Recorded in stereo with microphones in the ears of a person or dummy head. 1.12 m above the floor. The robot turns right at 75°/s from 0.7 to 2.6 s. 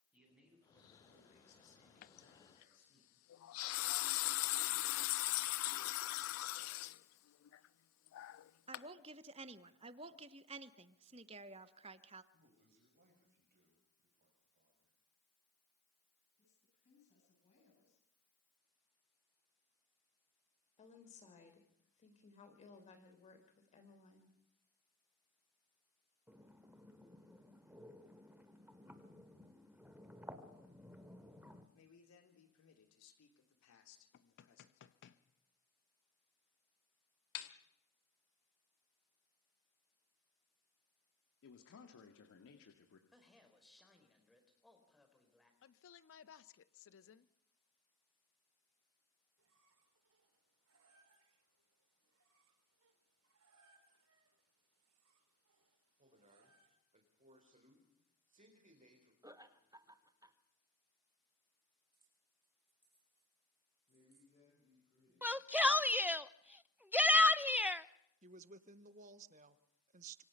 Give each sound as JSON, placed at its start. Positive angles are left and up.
{"t": 0.1, "sound": "a man speaking", "azimuth_deg": -5, "distance_m": 10.0}
{"t": 2.0, "sound": "a running tap", "azimuth_deg": 50, "distance_m": 0.7}
{"t": 8.7, "sound": "a woman speaking", "side_deg": -30, "distance_m": 1.1}
{"t": 12.3, "sound": "a man speaking", "side_deg": -45, "distance_m": 6.5}
{"t": 16.4, "sound": "a woman speaking", "side_deg": 35, "distance_m": 9.0}
{"t": 20.8, "sound": "a woman speaking", "side_deg": 35, "distance_m": 3.5}
{"t": 26.3, "sound": "breathing", "side_deg": -10, "distance_m": 1.6}
{"t": 31.7, "sound": "a man speaking", "side_deg": 75, "distance_m": 3.5}
{"t": 34.1, "sound": "knocking", "side_deg": 60, "distance_m": 1.0}
{"t": 37.4, "sound": "a snare drum", "side_deg": 70, "distance_m": 1.6}
{"t": 41.4, "sound": "a man speaking", "side_deg": 70, "distance_m": 2.0}
{"t": 43.1, "sound": "a man speaking", "side_deg": 0, "distance_m": 4.0}
{"t": 45.6, "sound": "a woman speaking", "side_deg": 65, "distance_m": 1.1}
{"t": 49.4, "sound": "a squeak", "side_deg": -80, "distance_m": 2.5}
{"t": 56.0, "sound": "a man speaking", "side_deg": -35, "distance_m": 4.5}
{"t": 59.2, "sound": "laughter", "side_deg": -15, "distance_m": 1.4}
{"t": 61.9, "sound": "keys jangling", "side_deg": -25, "distance_m": 4.0}
{"t": 63.9, "sound": "a man speaking", "side_deg": 35, "distance_m": 9.5}
{"t": 65.2, "sound": "a shout", "side_deg": -5, "distance_m": 0.6}
{"t": 68.2, "sound": "a woman speaking", "side_deg": -35, "distance_m": 1.1}